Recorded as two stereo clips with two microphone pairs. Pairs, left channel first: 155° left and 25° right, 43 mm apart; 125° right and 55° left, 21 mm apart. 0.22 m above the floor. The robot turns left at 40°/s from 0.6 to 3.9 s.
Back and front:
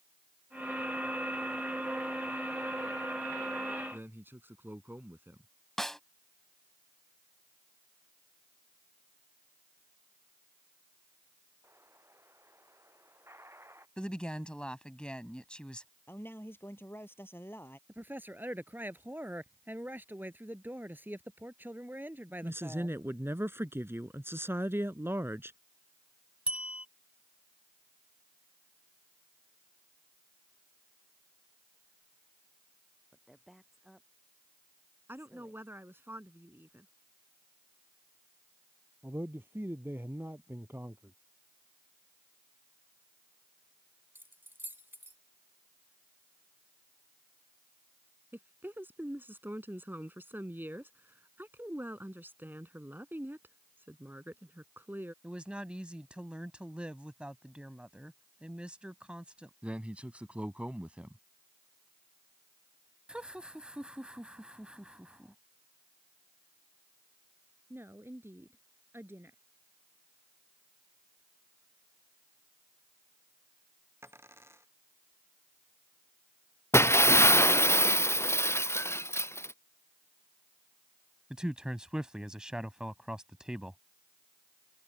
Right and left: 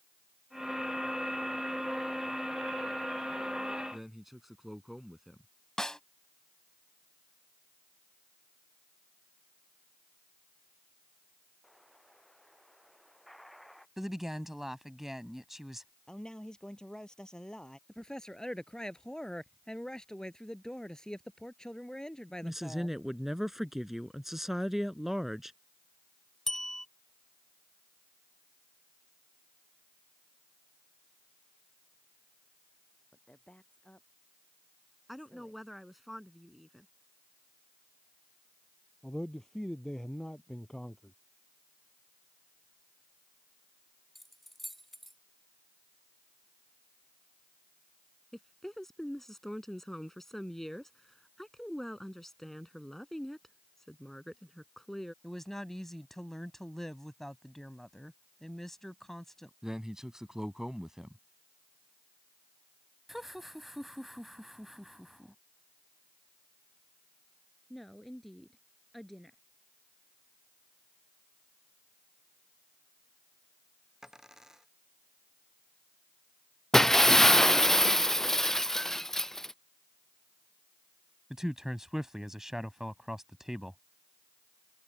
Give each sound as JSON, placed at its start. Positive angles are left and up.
{"t": 3.9, "sound": "a man speaking", "azimuth_deg": -20}
{"t": 5.8, "sound": "a snare drum", "azimuth_deg": -135}
{"t": 11.6, "sound": "an explosion", "azimuth_deg": -40}
{"t": 14.0, "sound": "a woman speaking", "azimuth_deg": 110}
{"t": 16.1, "sound": "a man speaking", "azimuth_deg": -175}
{"t": 17.9, "sound": "a man speaking", "azimuth_deg": -65}
{"t": 22.4, "sound": "a woman speaking", "azimuth_deg": -15}
{"t": 26.5, "sound": "a bell", "azimuth_deg": -60}
{"t": 33.1, "sound": "a woman speaking", "azimuth_deg": -110}
{"t": 35.1, "sound": "a woman speaking", "azimuth_deg": -30}
{"t": 39.0, "sound": "a man speaking", "azimuth_deg": -60}
{"t": 44.1, "sound": "keys jangling", "azimuth_deg": -30}
{"t": 48.3, "sound": "a woman speaking", "azimuth_deg": -50}
{"t": 55.2, "sound": "a woman speaking", "azimuth_deg": -55}
{"t": 59.6, "sound": "a man speaking", "azimuth_deg": 15}
{"t": 63.1, "sound": "laughter", "azimuth_deg": 0}
{"t": 67.7, "sound": "a woman speaking", "azimuth_deg": -40}
{"t": 74.0, "sound": "a dropped coin", "azimuth_deg": -10}
{"t": 76.7, "sound": "breaking glass", "azimuth_deg": 170}
{"t": 81.3, "sound": "a man speaking", "azimuth_deg": 25}